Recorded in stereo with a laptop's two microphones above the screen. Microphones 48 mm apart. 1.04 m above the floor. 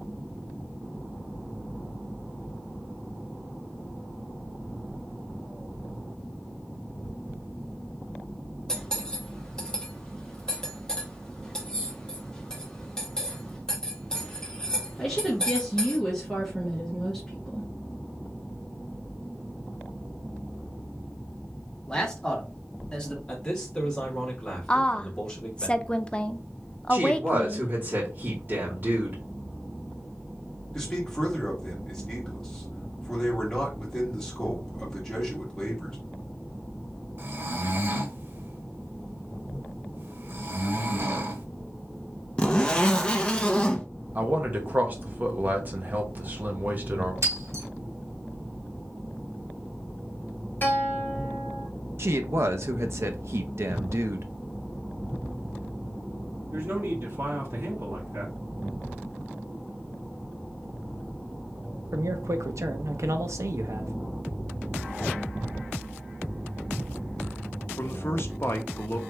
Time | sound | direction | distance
8.7 | cutlery clinking | 15° left (ahead or behind) | 1.0 m
15.0 | a woman speaking | 10° left (ahead or behind) | 1.1 m
21.9 | a man speaking | 20° left (ahead or behind) | 1.3 m
23.3 | a man speaking | 15° left (ahead or behind) | 1.5 m
24.7 | a woman speaking | 20° left (ahead or behind) | 0.5 m
26.9 | a woman speaking | 40° right (ahead or behind) | 2.5 m
30.7 | a man speaking | 10° left (ahead or behind) | 1.7 m
37.2 | snoring | 50° right (ahead or behind) | 1.2 m
42.4 | a zipper | 20° left (ahead or behind) | 0.6 m
44.1 | a man speaking | 35° right (ahead or behind) | 0.9 m
47.2 | breaking glass | 85° right | 2 m
50.6 | a guitar | 40° left (ahead or behind) | 0.8 m
52.0 | a woman speaking | 60° right (ahead or behind) | 0.6 m
56.5 | a man speaking | 70° right (ahead or behind) | 1.3 m
61.9 | a man speaking | 70° right (ahead or behind) | 0.6 m
67.8 | a man speaking | 55° left (ahead or behind) | 0.7 m